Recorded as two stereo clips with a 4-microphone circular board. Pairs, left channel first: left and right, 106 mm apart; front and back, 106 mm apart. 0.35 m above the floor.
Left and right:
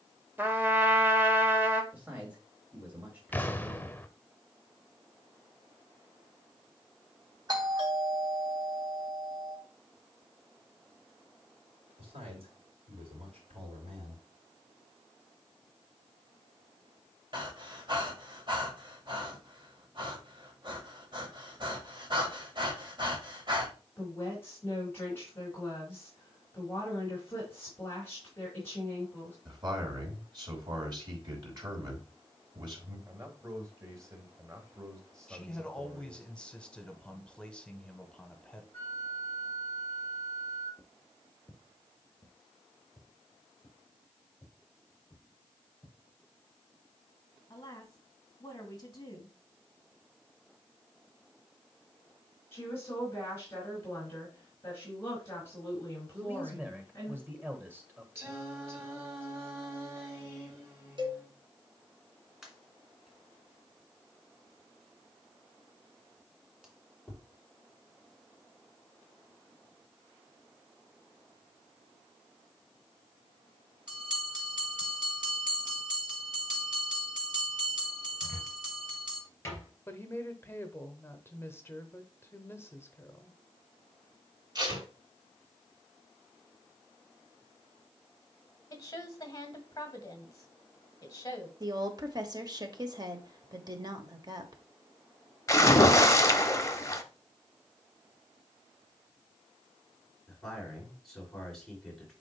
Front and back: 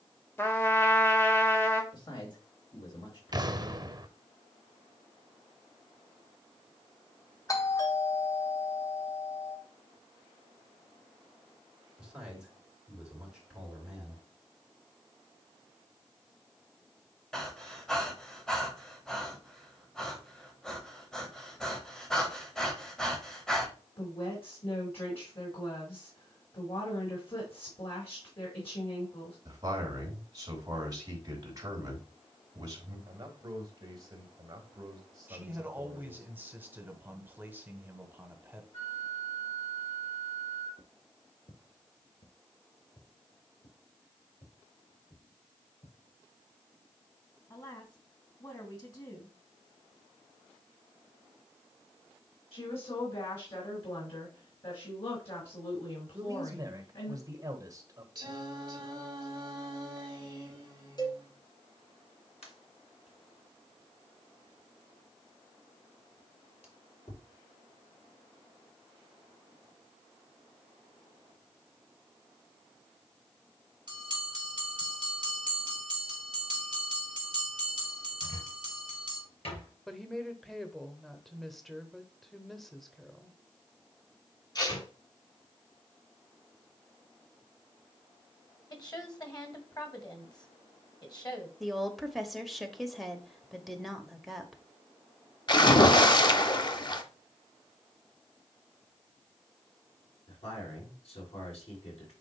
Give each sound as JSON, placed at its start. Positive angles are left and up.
{"t": 0.4, "sound": "a trumpet", "azimuth_deg": -40, "distance_m": 1.2}
{"t": 1.9, "sound": "a man speaking", "azimuth_deg": -20, "distance_m": 2.0}
{"t": 3.3, "sound": "an explosion", "azimuth_deg": 155, "distance_m": 0.6}
{"t": 7.5, "sound": "a doorbell", "azimuth_deg": -50, "distance_m": 3.0}
{"t": 12.0, "sound": "a man speaking", "azimuth_deg": -100, "distance_m": 4.5}
{"t": 17.3, "sound": "breathing", "azimuth_deg": -80, "distance_m": 1.6}
{"t": 24.0, "sound": "a woman speaking", "azimuth_deg": 25, "distance_m": 4.5}
{"t": 29.4, "sound": "a man speaking", "azimuth_deg": -130, "distance_m": 3.0}
{"t": 33.1, "sound": "a man speaking", "azimuth_deg": -140, "distance_m": 2.0}
{"t": 35.3, "sound": "a man speaking", "azimuth_deg": 150, "distance_m": 1.1}
{"t": 38.7, "sound": "a flute", "azimuth_deg": 15, "distance_m": 5.0}
{"t": 40.8, "sound": "footsteps", "azimuth_deg": 30, "distance_m": 1.4}
{"t": 47.5, "sound": "a woman speaking", "azimuth_deg": 40, "distance_m": 2.5}
{"t": 52.5, "sound": "a woman speaking", "azimuth_deg": 25, "distance_m": 4.5}
{"t": 56.1, "sound": "a man speaking", "azimuth_deg": -145, "distance_m": 1.5}
{"t": 58.1, "sound": "singing", "azimuth_deg": -145, "distance_m": 2.0}
{"t": 61.0, "sound": "a cowbell", "azimuth_deg": -50, "distance_m": 1.7}
{"t": 62.4, "sound": "a pop", "azimuth_deg": -5, "distance_m": 2.0}
{"t": 67.1, "sound": "tapping", "azimuth_deg": 5, "distance_m": 6.0}
{"t": 73.9, "sound": "a bell", "azimuth_deg": -135, "distance_m": 3.0}
{"t": 78.2, "sound": "a cupboard door", "azimuth_deg": 30, "distance_m": 3.0}
{"t": 79.9, "sound": "a woman speaking", "azimuth_deg": 85, "distance_m": 0.9}
{"t": 84.5, "sound": "tape being pulled", "azimuth_deg": -45, "distance_m": 3.5}
{"t": 88.7, "sound": "a woman speaking", "azimuth_deg": 40, "distance_m": 1.8}
{"t": 91.6, "sound": "a woman speaking", "azimuth_deg": -90, "distance_m": 1.1}
{"t": 95.5, "sound": "a splash", "azimuth_deg": 35, "distance_m": 0.8}
{"t": 100.3, "sound": "a man speaking", "azimuth_deg": 5, "distance_m": 5.0}